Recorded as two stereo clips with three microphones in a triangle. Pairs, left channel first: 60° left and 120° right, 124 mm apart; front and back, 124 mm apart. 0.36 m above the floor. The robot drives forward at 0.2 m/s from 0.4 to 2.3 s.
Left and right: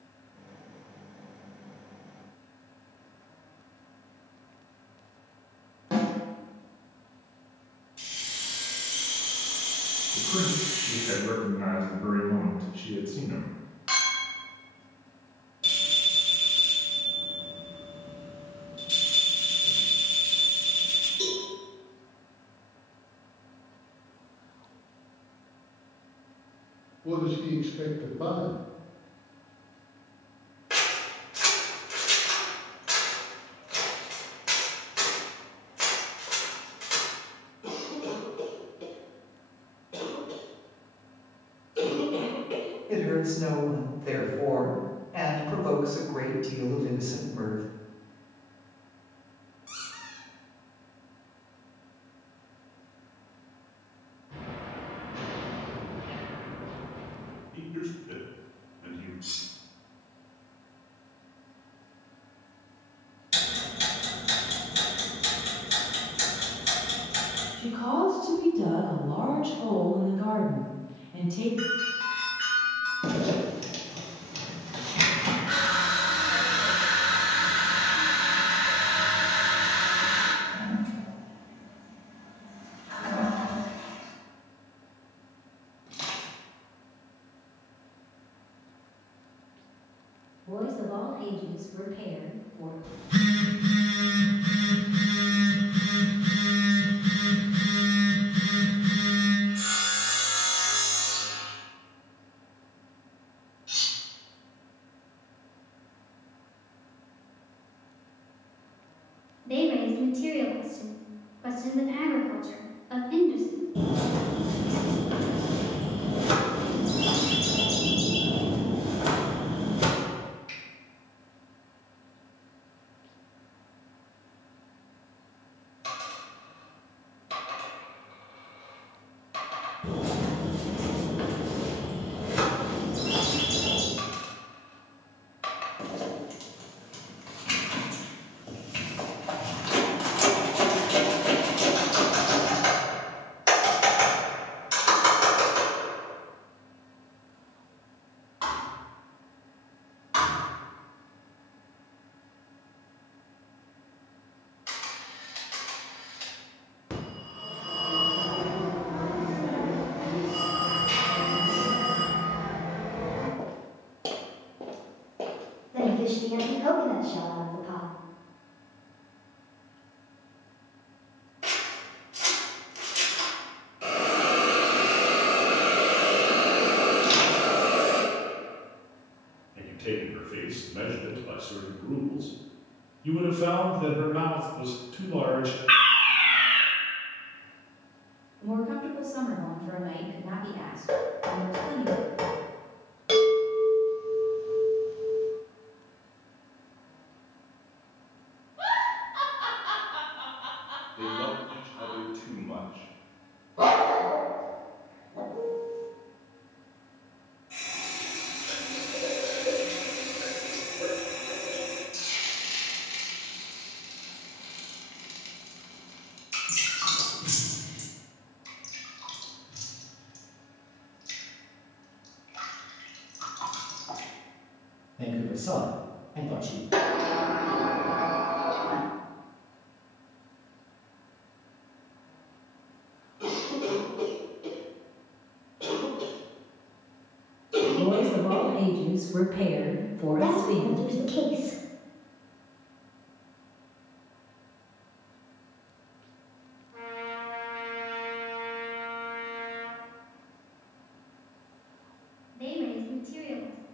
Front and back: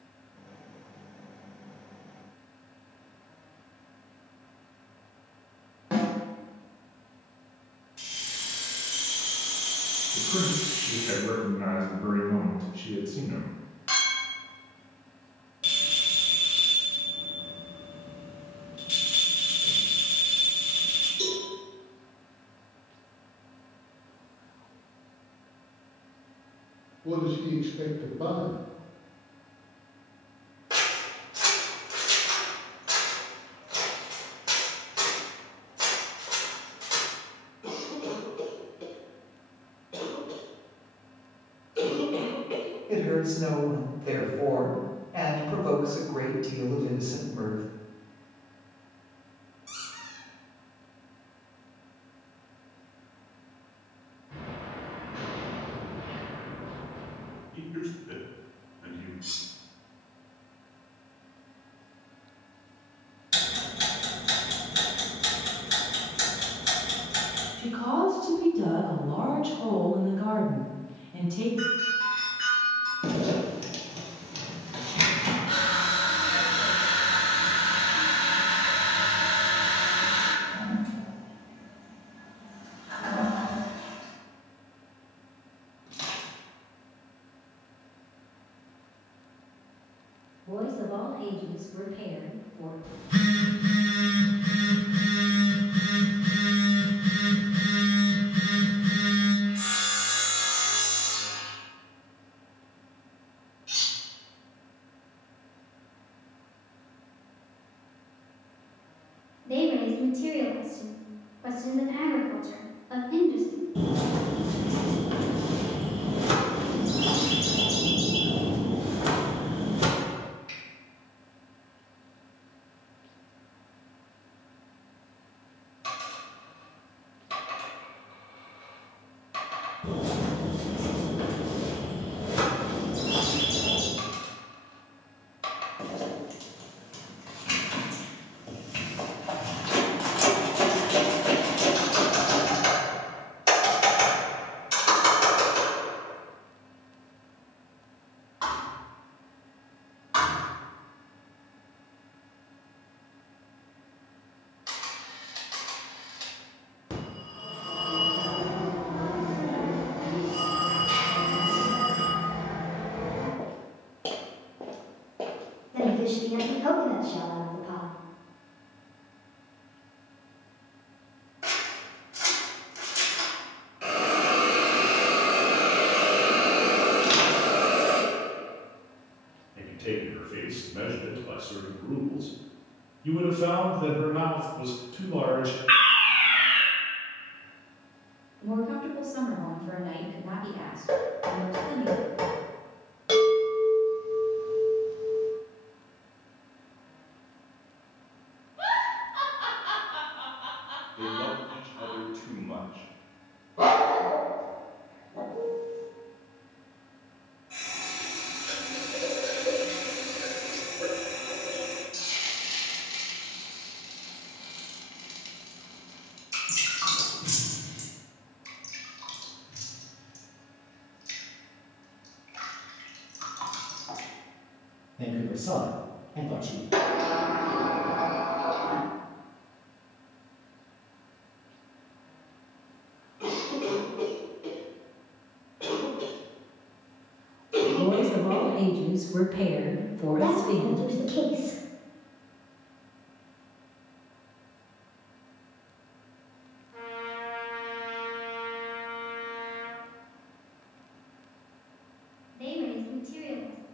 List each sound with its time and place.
5.9 s a snare drum: 110° right, 0.8 m
8.0 s keys jangling: 95° right, 1.4 m
10.1 s a man speaking: 135° left, 1.3 m
13.9 s a clink: 50° right, 0.8 m
15.6 s a bell: 105° right, 0.7 m
21.2 s a cowbell: 170° right, 1.8 m
27.0 s a man speaking: 170° left, 1.2 m
30.7 s scissors: 160° left, 0.7 m
37.6 s a cough: 55° left, 0.8 m
42.9 s a woman speaking: straight behind, 1.5 m
49.7 s a squeak: 170° left, 0.6 m
54.3 s an explosion: 105° right, 1.1 m
57.5 s a man speaking: 105° right, 1.7 m
59.2 s cutlery clinking: 140° right, 1.3 m
63.3 s ticking: 125° right, 1.9 m
67.6 s a woman speaking: 150° right, 2.0 m
71.6 s a doorbell: 175° left, 1.3 m
73.0 s a zipper: 145° right, 0.6 m
75.5 s crushing: 30° right, 0.6 m
80.4 s a toilet flushing: 135° right, 1.8 m
85.9 s crushing: 125° right, 1.2 m
90.4 s a woman speaking: 160° right, 1.8 m
92.8 s a phone buzzing: 150° right, 1.9 m
99.4 s sawing: 80° right, 0.6 m
103.7 s cutlery clinking: 160° right, 2.0 m
109.5 s a woman speaking: 150° left, 1.0 m
113.8 s a bird: 150° right, 0.7 m
120.5 s a finger snap: 150° right, 0.9 m
125.8 s a dropped coin: 150° right, 1.1 m
129.8 s a bird: 30° right, 1.4 m
134.0 s a dropped coin: 135° left, 0.5 m
135.8 s a zipper: 165° left, 1.4 m
141.8 s typing on a keyboard: 160° right, 1.7 m
148.4 s a thud: 140° right, 0.6 m
150.1 s a thud: 140° right, 0.8 m
154.7 s a camera shutter: 125° left, 0.6 m
156.9 s a phone ringing: 10° right, 1.0 m
163.4 s footsteps: 30° right, 0.7 m; by 166.6 s 160° right, 1.5 m
165.7 s a woman speaking: straight behind, 1.8 m
171.4 s scissors: 120° right, 0.6 m
173.8 s a hiss: 100° right, 1.3 m
177.0 s crushing: 85° right, 0.9 m
179.6 s a man speaking: 135° right, 1.4 m
185.7 s a fire alarm: 130° left, 2.0 m
188.4 s a woman speaking: 75° right, 1.1 m
190.9 s knocking: 175° right, 1.2 m
193.1 s a chime: 135° right, 0.7 m
198.6 s a giggle: 175° right, 1.5 m
201.0 s a man speaking: 130° left, 1.6 m
203.6 s a dog barking: 165° right, 1.9 m
205.3 s a piano: 175° left, 0.5 m
207.5 s a running tap: 140° right, 1.4 m
211.9 s frying: 10° left, 0.6 m
216.3 s dripping: 165° right, 0.8 m
218.4 s dripping: 115° left, 0.7 m
225.0 s a man speaking: 150° left, 1.6 m
226.7 s a sliding door: 175° right, 0.8 m
233.2 s a cough: 115° right, 1.4 m
237.8 s a woman speaking: 95° right, 0.8 m
240.2 s a woman speaking: 160° left, 1.1 m
246.7 s a trumpet: 85° right, 0.6 m
252.3 s a woman speaking: 110° left, 0.9 m